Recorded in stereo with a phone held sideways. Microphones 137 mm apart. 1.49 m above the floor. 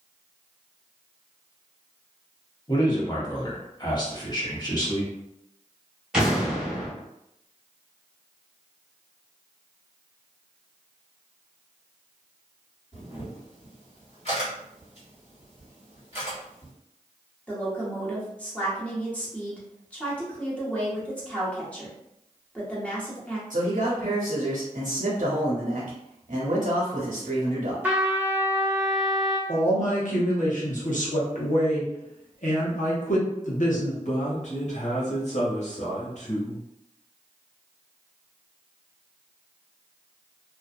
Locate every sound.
2.7 s a man speaking: 30° left (ahead or behind), 1.0 m
6.1 s an explosion: 5° right (ahead or behind), 1.2 m
12.9 s a camera shutter: 50° left (ahead or behind), 1.7 m
17.5 s a woman speaking: 10° left (ahead or behind), 1.1 m
23.5 s a man speaking: 70° right (ahead or behind), 0.9 m
27.8 s a trumpet: 15° right (ahead or behind), 0.8 m
29.5 s a woman speaking: 65° left (ahead or behind), 1.0 m
34.0 s a man speaking: 60° left (ahead or behind), 1.2 m